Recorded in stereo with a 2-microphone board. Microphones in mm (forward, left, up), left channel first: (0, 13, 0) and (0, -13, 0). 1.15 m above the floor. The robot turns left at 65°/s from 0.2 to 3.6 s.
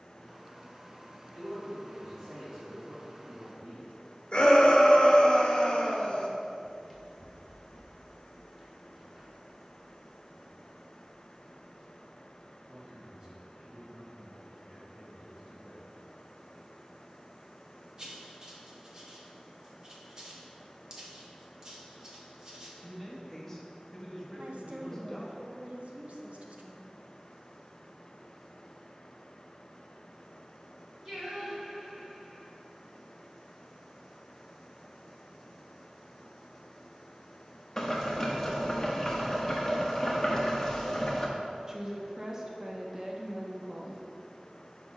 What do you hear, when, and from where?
1.3 s a man speaking: 65° left, 2.5 m; by 3.9 s 85° right, 2.5 m
4.3 s a shout: 45° left (ahead or behind), 1.3 m
6.6 s running footsteps: centre (ahead or behind), 1.2 m; by 12.5 s 5° right (ahead or behind), 4.5 m
12.7 s a man speaking: 25° right (ahead or behind), 2.5 m
18.0 s writing: 25° right (ahead or behind), 1.2 m
22.8 s a man speaking: 10° left (ahead or behind), 1.5 m
24.4 s a woman speaking: 60° right (ahead or behind), 1.0 m
31.1 s singing: 20° right (ahead or behind), 2 m
37.8 s boiling: 20° left (ahead or behind), 1.1 m
41.7 s a woman speaking: 25° right (ahead or behind), 0.9 m